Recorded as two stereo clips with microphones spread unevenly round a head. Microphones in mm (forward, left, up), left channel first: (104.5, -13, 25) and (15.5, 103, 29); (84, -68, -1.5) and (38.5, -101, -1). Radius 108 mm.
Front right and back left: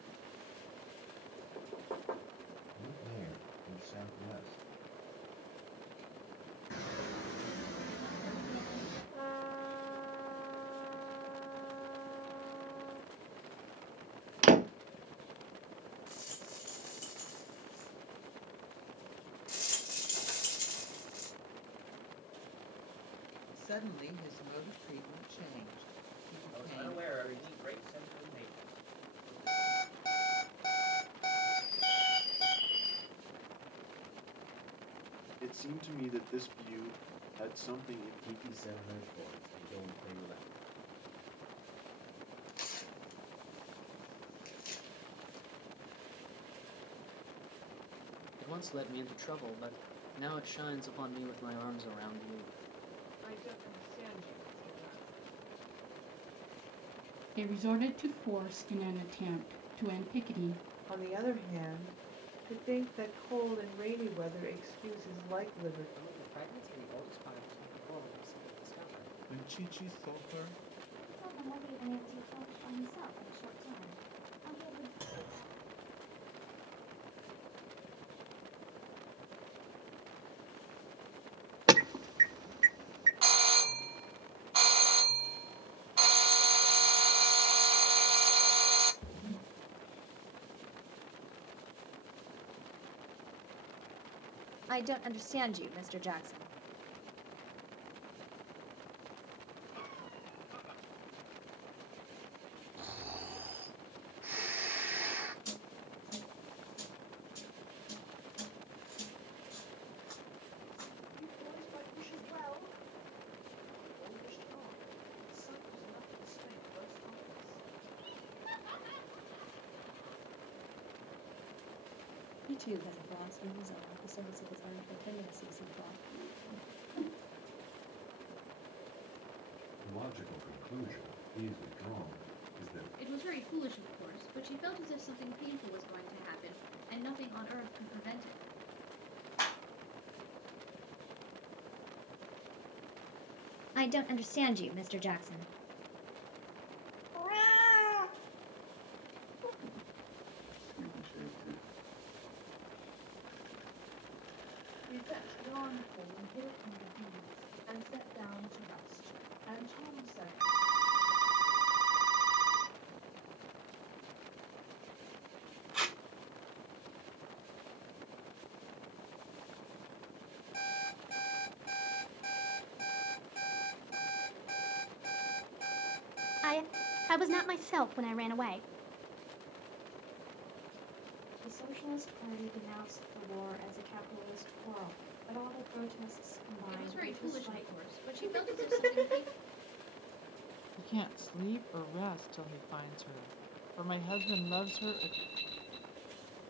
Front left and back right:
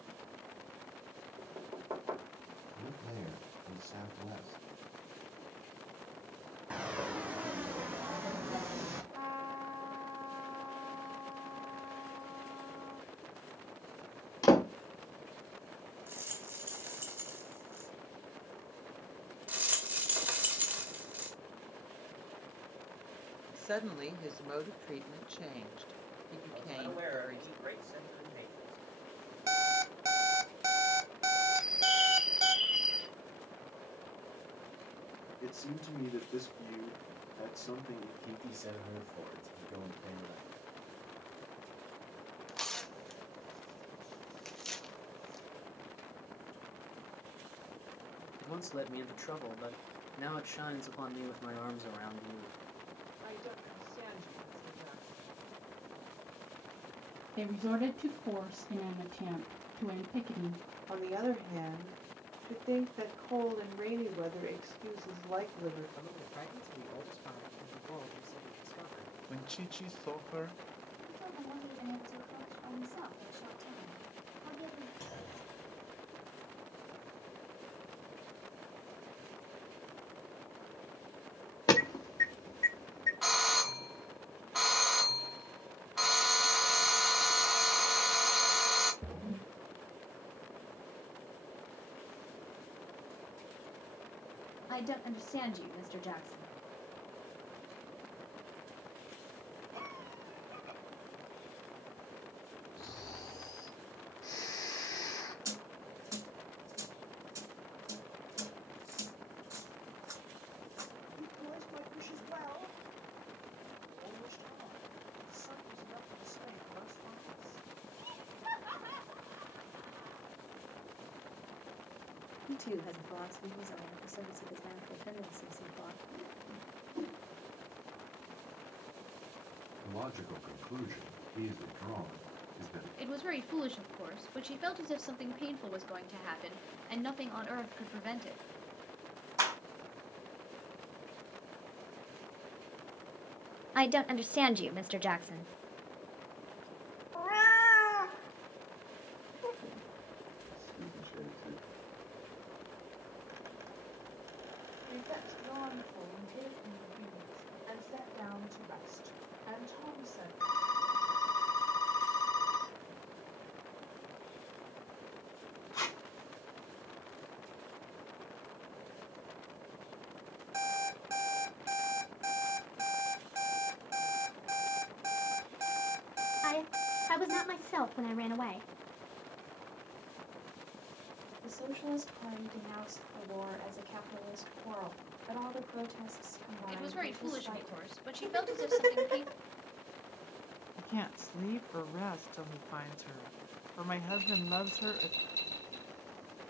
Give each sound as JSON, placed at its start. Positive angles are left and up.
{"t": 1.4, "sound": "knocking", "azimuth_deg": -135, "distance_m": 3.5}
{"t": 2.8, "sound": "a man speaking", "azimuth_deg": -130, "distance_m": 7.0}
{"t": 6.7, "sound": "footsteps", "azimuth_deg": -75, "distance_m": 3.0}
{"t": 9.1, "sound": "a trumpet", "azimuth_deg": -150, "distance_m": 6.5}
{"t": 14.4, "sound": "a door slam", "azimuth_deg": 85, "distance_m": 0.5}
{"t": 16.1, "sound": "a rattle", "azimuth_deg": -100, "distance_m": 3.5}
{"t": 19.5, "sound": "a rattle", "azimuth_deg": -90, "distance_m": 3.0}
{"t": 23.5, "sound": "a woman speaking", "azimuth_deg": -70, "distance_m": 1.2}
{"t": 26.5, "sound": "a man speaking", "azimuth_deg": -135, "distance_m": 5.5}
{"t": 29.5, "sound": "an alarm clock", "azimuth_deg": -125, "distance_m": 0.9}
{"t": 31.6, "sound": "a bird", "azimuth_deg": -65, "distance_m": 2.5}
{"t": 35.4, "sound": "a man speaking", "azimuth_deg": 25, "distance_m": 2.5}
{"t": 38.2, "sound": "a man speaking", "azimuth_deg": -125, "distance_m": 5.0}
{"t": 42.5, "sound": "tearing paper", "azimuth_deg": -45, "distance_m": 1.1}
{"t": 48.4, "sound": "a man speaking", "azimuth_deg": 5, "distance_m": 1.3}
{"t": 53.2, "sound": "a woman speaking", "azimuth_deg": -140, "distance_m": 4.0}
{"t": 57.4, "sound": "a woman speaking", "azimuth_deg": 165, "distance_m": 1.2}
{"t": 60.9, "sound": "a woman speaking", "azimuth_deg": -160, "distance_m": 1.7}
{"t": 66.0, "sound": "a man speaking", "azimuth_deg": 0, "distance_m": 2.0}
{"t": 69.3, "sound": "a man speaking", "azimuth_deg": -40, "distance_m": 1.3}
{"t": 71.1, "sound": "a woman speaking", "azimuth_deg": -130, "distance_m": 6.0}
{"t": 75.0, "sound": "a clunk", "azimuth_deg": 55, "distance_m": 2.5}
{"t": 81.7, "sound": "an alarm", "azimuth_deg": 60, "distance_m": 0.8}
{"t": 83.2, "sound": "a doorbell", "azimuth_deg": 130, "distance_m": 0.8}
{"t": 89.0, "sound": "a splash", "azimuth_deg": -100, "distance_m": 0.6}
{"t": 94.7, "sound": "a woman speaking", "azimuth_deg": 60, "distance_m": 1.1}
{"t": 99.7, "sound": "a cough", "azimuth_deg": -125, "distance_m": 6.5}
{"t": 102.8, "sound": "snoring", "azimuth_deg": 50, "distance_m": 1.4}
{"t": 105.5, "sound": "a dropped coin", "azimuth_deg": -130, "distance_m": 5.0}
{"t": 111.2, "sound": "a woman speaking", "azimuth_deg": -130, "distance_m": 5.0}
{"t": 118.0, "sound": "laughter", "azimuth_deg": -115, "distance_m": 4.0}
{"t": 122.5, "sound": "a woman speaking", "azimuth_deg": -5, "distance_m": 1.7}
{"t": 126.1, "sound": "a whoosh", "azimuth_deg": -135, "distance_m": 6.5}
{"t": 129.8, "sound": "a man speaking", "azimuth_deg": -125, "distance_m": 5.5}
{"t": 133.0, "sound": "a woman speaking", "azimuth_deg": -65, "distance_m": 1.3}
{"t": 139.4, "sound": "a clap", "azimuth_deg": -130, "distance_m": 4.0}
{"t": 143.8, "sound": "a woman speaking", "azimuth_deg": -80, "distance_m": 1.0}
{"t": 147.2, "sound": "a cat meowing", "azimuth_deg": -5, "distance_m": 0.5}
{"t": 149.6, "sound": "a squeak", "azimuth_deg": -115, "distance_m": 4.0}
{"t": 154.9, "sound": "a woman speaking", "azimuth_deg": -135, "distance_m": 5.0}
{"t": 160.4, "sound": "a phone ringing", "azimuth_deg": 65, "distance_m": 1.0}
{"t": 165.7, "sound": "tape being pulled", "azimuth_deg": 40, "distance_m": 2.5}
{"t": 170.5, "sound": "an alarm clock", "azimuth_deg": -115, "distance_m": 4.0}
{"t": 176.4, "sound": "a woman speaking", "azimuth_deg": 45, "distance_m": 1.0}
{"t": 181.4, "sound": "a woman speaking", "azimuth_deg": -155, "distance_m": 3.0}
{"t": 186.7, "sound": "a woman speaking", "azimuth_deg": -50, "distance_m": 2.5}
{"t": 188.2, "sound": "laughter", "azimuth_deg": -135, "distance_m": 3.5}
{"t": 190.8, "sound": "a woman speaking", "azimuth_deg": -5, "distance_m": 0.8}
{"t": 194.1, "sound": "a rattle", "azimuth_deg": -120, "distance_m": 5.5}